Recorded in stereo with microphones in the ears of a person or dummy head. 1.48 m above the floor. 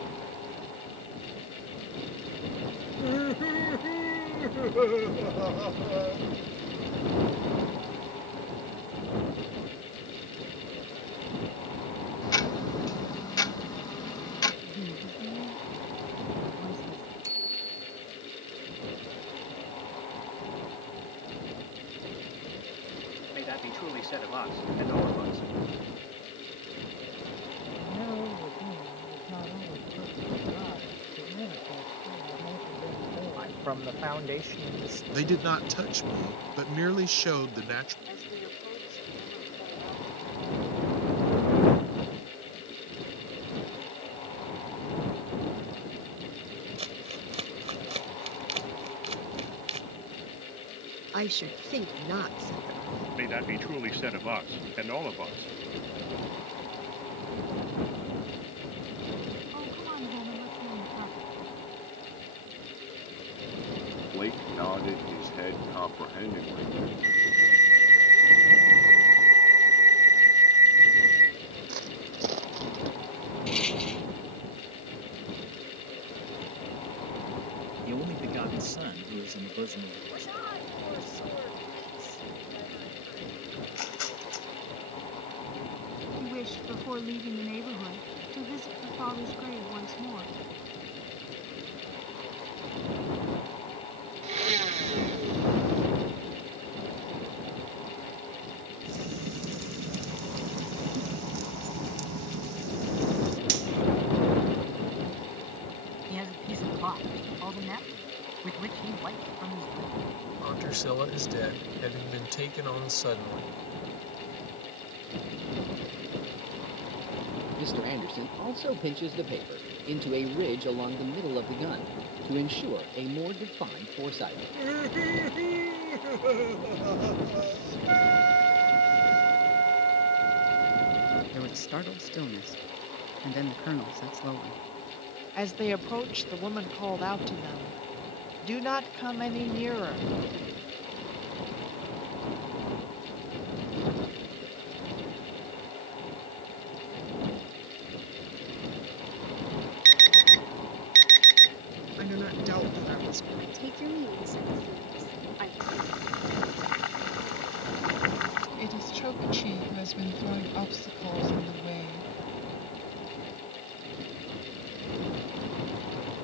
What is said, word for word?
May that be truly said of us and all of us. From the foundations. They did not touch me, but merely showed the natural. As we approached, I should think not, said the Earl. May that be truly said of us and all of us. Blake nodded his head comprehendingly. The only begotten Son who is in the bosom of the Lord. Your sword, he wished, before leaving the neighborhood, to visit her father's grave once more. With which he wiped from his brain. Aunt Drusilla is dead, having been taken on suddenly. Mister Anderson also pinches the paper into a ridge along the middle of the gun to ensure a more defined foresight. There was a startled stillness, and then the Colonel said slowly. As they approached, the woman called out to them, "Do not come any nearer." I do not doubt that that was good. Take your meaning, said the Phoenix. I... It is Chokichi who has been throwing obstacles in the way.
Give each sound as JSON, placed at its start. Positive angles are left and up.
{"t": 3.0, "sound": "laughter", "side_deg": 35}
{"t": 12.2, "sound": "ticking", "side_deg": 20}
{"t": 14.6, "sound": "a woman speaking", "side_deg": 35}
{"t": 17.2, "sound": "a bicycle bell", "side_deg": -20}
{"t": 23.3, "sound": "a man speaking", "side_deg": 20}
{"t": 27.8, "sound": "a man speaking", "side_deg": 25}
{"t": 33.4, "sound": "a man speaking", "side_deg": -15}
{"t": 35.1, "sound": "a man speaking", "side_deg": -75}
{"t": 38.0, "sound": "a woman speaking", "side_deg": 80}
{"t": 46.8, "sound": "crumpling", "side_deg": -30}
{"t": 51.1, "sound": "a woman speaking", "side_deg": -60}
{"t": 53.2, "sound": "a man speaking", "side_deg": -15}
{"t": 59.5, "sound": "a woman speaking", "side_deg": -35}
{"t": 64.1, "sound": "a man speaking", "side_deg": 20}
{"t": 67.0, "sound": "a flute", "side_deg": -15}
{"t": 71.7, "sound": "footsteps", "side_deg": -55}
{"t": 73.5, "sound": "a rattle", "side_deg": 5}
{"t": 77.8, "sound": "a man speaking", "side_deg": -45}
{"t": 80.1, "sound": "a woman speaking", "side_deg": 70}
{"t": 83.5, "sound": "tearing paper", "side_deg": 85}
{"t": 86.2, "sound": "a woman speaking", "side_deg": 0}
{"t": 94.2, "sound": "a blender", "side_deg": -35}
{"t": 98.8, "sound": "a crack", "side_deg": -80}
{"t": 103.5, "sound": "frying", "side_deg": -60}
{"t": 106.1, "sound": "a man speaking", "side_deg": -10}
{"t": 110.4, "sound": "a man speaking", "side_deg": 80}
{"t": 117.6, "sound": "a man speaking", "side_deg": -40}
{"t": 124.5, "sound": "laughter", "side_deg": -45}
{"t": 127.9, "sound": "a flute", "side_deg": -90}
{"t": 131.3, "sound": "a man speaking", "side_deg": 65}
{"t": 135.3, "sound": "a woman speaking", "side_deg": 0}
{"t": 149.8, "sound": "an alarm", "side_deg": -45}
{"t": 152.0, "sound": "a woman speaking", "side_deg": -60}
{"t": 153.4, "sound": "a woman speaking", "side_deg": -45}
{"t": 155.6, "sound": "boiling", "side_deg": 70}
{"t": 158.6, "sound": "a woman speaking", "side_deg": 30}